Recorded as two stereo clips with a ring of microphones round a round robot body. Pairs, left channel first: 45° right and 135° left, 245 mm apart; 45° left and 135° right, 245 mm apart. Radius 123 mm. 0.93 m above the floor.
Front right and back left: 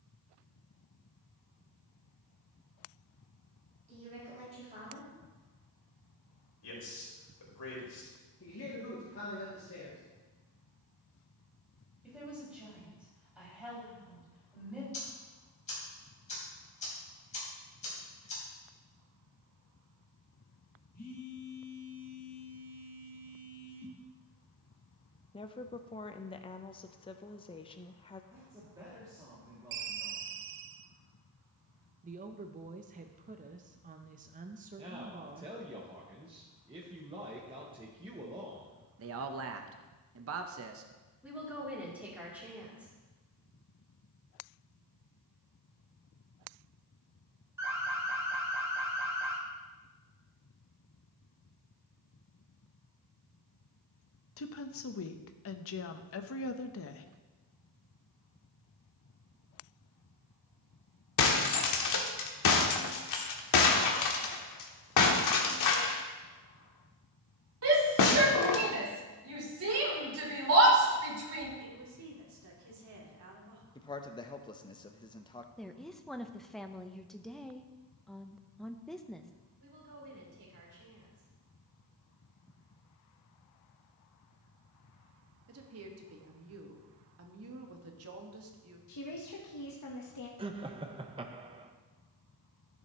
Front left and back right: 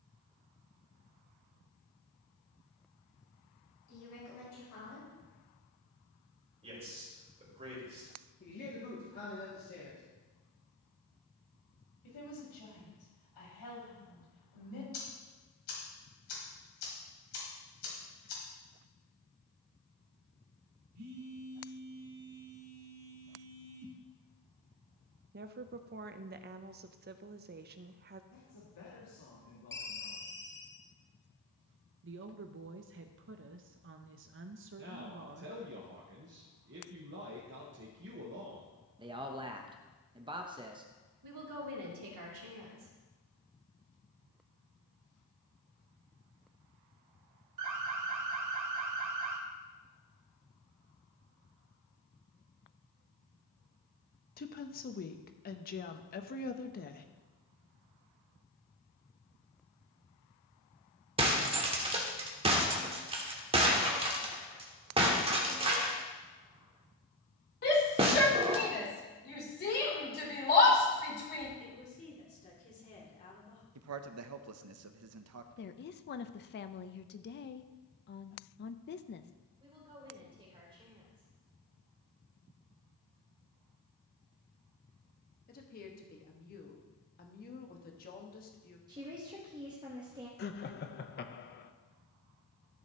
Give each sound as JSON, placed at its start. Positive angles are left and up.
{"t": 3.9, "sound": "a woman speaking", "azimuth_deg": 70, "distance_m": 4.5}
{"t": 6.6, "sound": "a man speaking", "azimuth_deg": -70, "distance_m": 4.0}
{"t": 8.4, "sound": "a man speaking", "azimuth_deg": -10, "distance_m": 2.0}
{"t": 12.0, "sound": "a woman speaking", "azimuth_deg": 50, "distance_m": 5.0}
{"t": 14.9, "sound": "ticking", "azimuth_deg": 20, "distance_m": 3.5}
{"t": 20.9, "sound": "a phone buzzing", "azimuth_deg": -105, "distance_m": 1.6}
{"t": 25.3, "sound": "a woman speaking", "azimuth_deg": -105, "distance_m": 0.5}
{"t": 28.3, "sound": "a man speaking", "azimuth_deg": 60, "distance_m": 2.0}
{"t": 29.7, "sound": "a ringtone", "azimuth_deg": 120, "distance_m": 0.5}
{"t": 32.0, "sound": "a woman speaking", "azimuth_deg": -170, "distance_m": 0.6}
{"t": 34.8, "sound": "a man speaking", "azimuth_deg": -160, "distance_m": 1.1}
{"t": 39.0, "sound": "a man speaking", "azimuth_deg": 155, "distance_m": 0.8}
{"t": 41.2, "sound": "a woman speaking", "azimuth_deg": -140, "distance_m": 2.5}
{"t": 47.6, "sound": "an alarm", "azimuth_deg": -145, "distance_m": 1.4}
{"t": 54.4, "sound": "a woman speaking", "azimuth_deg": -10, "distance_m": 0.7}
{"t": 61.2, "sound": "breaking glass", "azimuth_deg": -65, "distance_m": 1.2}
{"t": 67.6, "sound": "a shout", "azimuth_deg": 100, "distance_m": 3.0}
{"t": 71.6, "sound": "a woman speaking", "azimuth_deg": 110, "distance_m": 2.5}
{"t": 73.8, "sound": "a man speaking", "azimuth_deg": -115, "distance_m": 0.7}
{"t": 75.6, "sound": "a woman speaking", "azimuth_deg": 40, "distance_m": 0.5}
{"t": 79.6, "sound": "a woman speaking", "azimuth_deg": 155, "distance_m": 3.0}
{"t": 85.5, "sound": "a woman speaking", "azimuth_deg": 100, "distance_m": 1.3}
{"t": 88.9, "sound": "a woman speaking", "azimuth_deg": -60, "distance_m": 1.0}
{"t": 90.4, "sound": "laughter", "azimuth_deg": 75, "distance_m": 0.7}